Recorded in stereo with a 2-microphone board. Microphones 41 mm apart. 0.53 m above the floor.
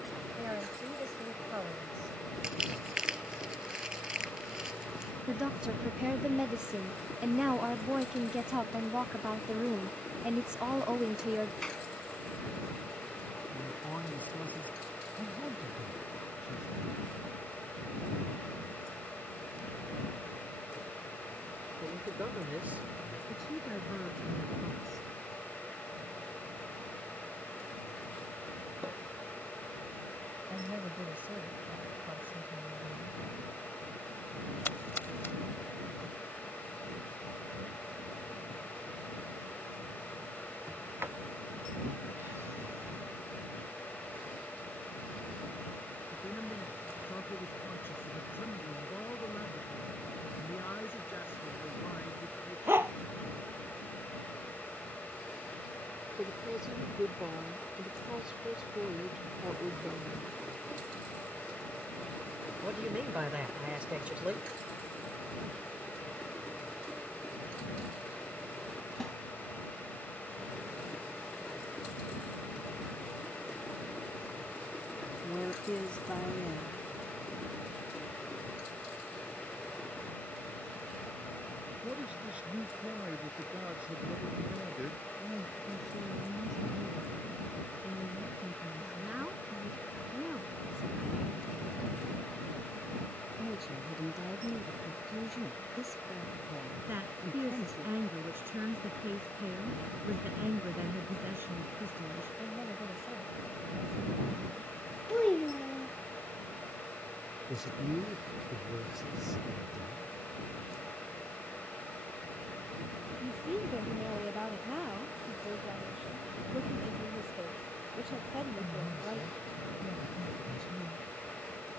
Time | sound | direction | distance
0.4 | a woman speaking | 65° right (ahead or behind) | ?
2.4 | crumpling | 20° right (ahead or behind) | ?
5.3 | a woman speaking | 25° right (ahead or behind) | ?
11.6 | a clap | 15° left (ahead or behind) | ?
13.5 | a man speaking | 45° left (ahead or behind) | ?
15.2 | a man speaking | 20° right (ahead or behind) | ?
21.8 | a man speaking | 45° right (ahead or behind) | ?
23.3 | a woman speaking | 5° left (ahead or behind) | ?
28.8 | a pop | 50° right (ahead or behind) | ?
30.5 | a woman speaking | 45° right (ahead or behind) | ?
34.6 | a splash | 60° left (ahead or behind) | ?
40.7 | a sliding door | 80° right | ?
46.1 | a man speaking | 70° left (ahead or behind) | ?
52.7 | a dog barking | 75° right (ahead or behind) | ?
56.2 | a woman speaking | 20° right (ahead or behind) | ?
62.6 | a man speaking | 30° right (ahead or behind) | ?
69.0 | a snare drum | 10° left (ahead or behind) | ?
75.2 | a woman speaking | 30° left (ahead or behind) | ?
81.8 | a man speaking | 35° right (ahead or behind) | ?
85.2 | a woman speaking | 5° right (ahead or behind) | ?
88.8 | a woman speaking | 20° right (ahead or behind) | ?
93.4 | a woman speaking | 5° right (ahead or behind) | ?
96.9 | a woman speaking | 70° right (ahead or behind) | ?
102.4 | a woman speaking | centre (ahead or behind) | ?
105.1 | a child speaking | 20° left (ahead or behind) | ?
107.5 | a man speaking | 10° right (ahead or behind) | ?
113.2 | a woman speaking | 15° right (ahead or behind) | ?
118.6 | a man speaking | 20° left (ahead or behind) | ?